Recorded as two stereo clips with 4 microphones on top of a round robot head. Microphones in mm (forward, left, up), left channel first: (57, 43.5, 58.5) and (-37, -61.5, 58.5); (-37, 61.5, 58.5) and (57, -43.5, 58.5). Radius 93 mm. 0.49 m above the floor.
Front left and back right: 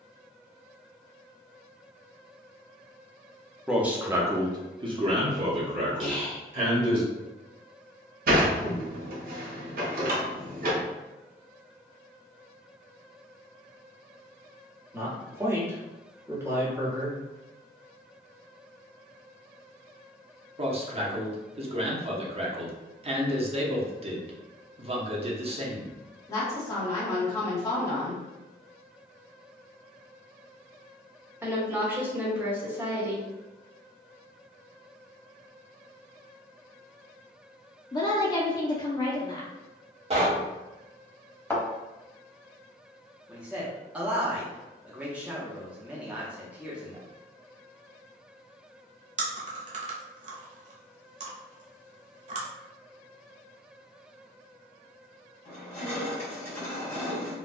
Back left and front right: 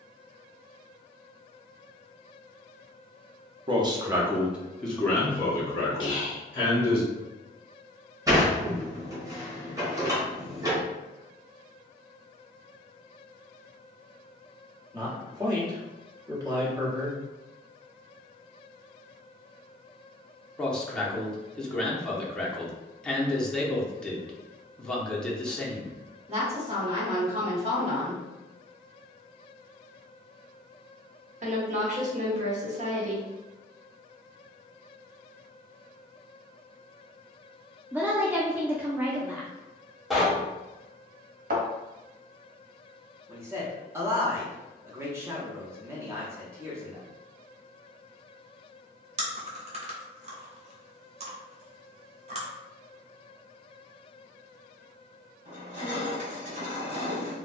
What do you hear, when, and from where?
3.7 s a man speaking: 50° right, 0.8 m; by 7.0 s 175° right, 1.7 m
6.0 s whispering: 145° left, 0.9 m
8.3 s a sliding door: 115° right, 1.0 m
14.9 s a man speaking: 75° right, 1.4 m
20.6 s a man speaking: 145° right, 0.9 m
26.3 s a woman speaking: 15° right, 1.9 m
31.4 s a woman speaking: 60° right, 1.4 m
37.9 s a woman speaking: 20° left, 0.7 m
40.1 s knocking: 135° right, 1.3 m
41.5 s a thud: 25° right, 1.2 m
43.3 s a man speaking: 70° right, 1.0 m
49.2 s chewing: 95° right, 0.8 m
55.5 s crushing: 20° right, 1.9 m